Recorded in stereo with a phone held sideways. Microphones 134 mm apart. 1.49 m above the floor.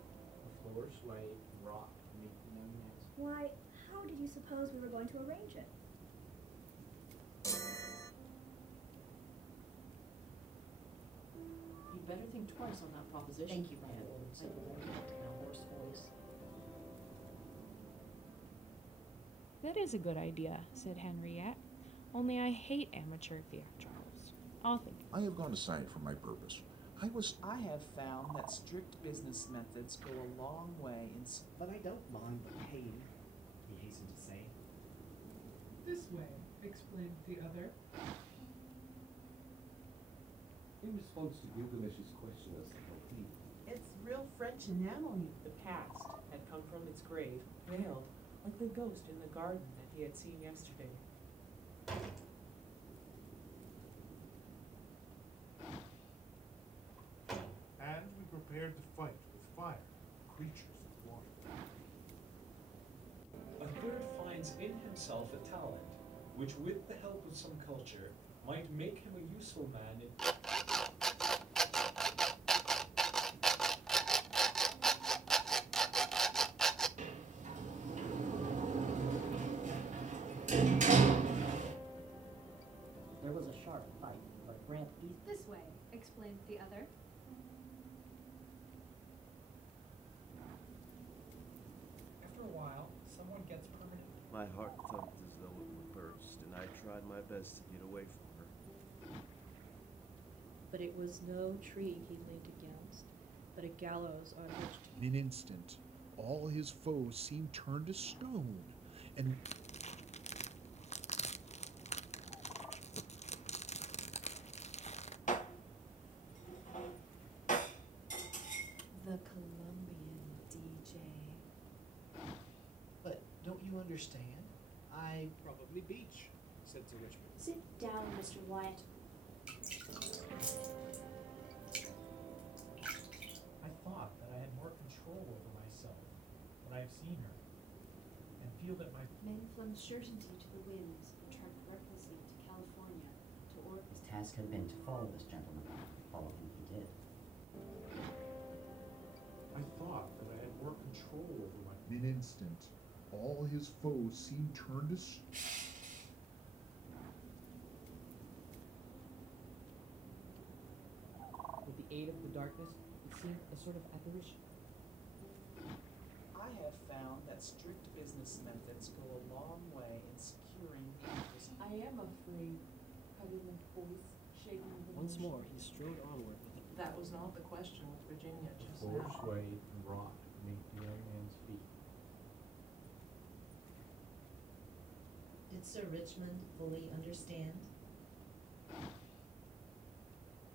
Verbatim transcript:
The floor swayed, rocked beneath the young man's. Why, how did you suppose we were going to arrange it? You'd better think twice on that proposition. Thank you, my lord, said the lord in a hoarse voice. That is a good idea, said Henriette. Only I hate amateur theatricals. I'll think. I have gone aside from my purpose. I was... I have found that strict business methods go a long way in... But I don't mind the pain, he hastened to say. This way, explained the other. In response to Gilgamesh's question as to how he... It's real French enamel. The past had come from its grave, veiled, like the ghost in the garden that he had seen yesterday. And we prepared to fight with fire, creatures of water. A third finds in himself a talent, which with the help of some culture, might make him a useful man in... There was a sharp fight, but Grant East... This way, explained the other. After a while, someone gets permanent. My heart thumped as though it would burst, and I tried my best to get away from her. But it was no tree he leaned against, but a gallows on which... In an instant, all his foes seemed turned to stone, and... The Colombian D J. But don't you understand? I... Probably Beach, said Sir Richmond. Sit down, Mister Wyatt. I thought that I had more control over myself, but I have seen her, and feel that my... Men flung certainty to the winds, and turned recklessly to California, to order... His task had been to follow this gentleman. Follow him he did. I thought that I had more control over my... In an instant, all his foes seemed turned to... With the aid of the darkness, it seemed a sort of apparition. I have found that strict business methods go a long way in securing the interest. I am afraid, cutting voice, shaking the Once motion. More, he strode onward with it. That was not the question with Virginia just now. The floor swayed and rocked beneath the young man's feet. Did Sir Richmond fully understand?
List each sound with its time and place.
0.4 s a man speaking: 30° right (ahead or behind), 6 m
3.2 s a woman speaking: 70° right (ahead or behind), 2 m
7.4 s a chime: 20° left (ahead or behind), 0.9 m
11.9 s a woman speaking: 40° left (ahead or behind), 5 m
13.5 s a woman speaking: 10° left (ahead or behind), 3.5 m
19.6 s a woman speaking: 55° left (ahead or behind), 0.6 m
25.1 s a man speaking: 35° right (ahead or behind), 1.0 m
27.4 s a woman speaking: 35° left (ahead or behind), 1.5 m
31.6 s a man speaking: 80° left, 1.4 m
35.8 s a woman speaking: 75° right (ahead or behind), 5.5 m
40.8 s a man speaking: 35° right (ahead or behind), 2.5 m
43.7 s a woman speaking: 15° right (ahead or behind), 6 m
45.4 s a woman speaking: 15° right (ahead or behind), 3 m
51.9 s a door slam: centre (ahead or behind), 4 m
57.8 s a man speaking: 20° left (ahead or behind), 3 m
63.6 s a man speaking: 55° right (ahead or behind), 4 m
70.2 s an alarm clock: 5° left (ahead or behind), 0.6 m
77.0 s a sliding door: 65° right (ahead or behind), 3 m
83.2 s a man speaking: 40° right (ahead or behind), 4 m
85.2 s a woman speaking: centre (ahead or behind), 5 m
92.2 s a man speaking: 80° right, 3.5 m
94.3 s a man speaking: 15° left (ahead or behind), 0.9 m
100.7 s a woman speaking: 85° right, 1.3 m
105.0 s a man speaking: 50° right (ahead or behind), 0.6 m
109.5 s tearing paper: 55° left (ahead or behind), 0.6 m
115.3 s dishes clattering: 70° left (ahead or behind), 1.8 m
118.9 s a woman speaking: 5° left (ahead or behind), 2.5 m
123.0 s a man speaking: 65° left (ahead or behind), 3 m
125.4 s a man speaking: 85° left, 1.6 m
127.4 s a woman speaking: 5° right (ahead or behind), 3.5 m
129.5 s dripping: 10° right (ahead or behind), 3.5 m
133.6 s a man speaking: 40° right (ahead or behind), 5.5 m
139.2 s a woman speaking: 50° left (ahead or behind), 2.5 m
143.9 s a man speaking: 10° left (ahead or behind), 5.5 m
149.5 s a man speaking: 45° right (ahead or behind), 3.5 m
151.9 s a man speaking: 25° left (ahead or behind), 0.9 m
155.3 s crushing: 80° right, 1.9 m
161.7 s a man speaking: 65° right (ahead or behind), 0.8 m
166.3 s a woman speaking: 40° left (ahead or behind), 3 m
171.6 s a woman speaking: 25° right (ahead or behind), 5.5 m
174.9 s a man speaking: 60° left (ahead or behind), 0.7 m
176.7 s a woman speaking: centre (ahead or behind), 5.5 m
178.6 s a man speaking: 25° right (ahead or behind), 6 m
185.5 s a woman speaking: 70° right (ahead or behind), 4.5 m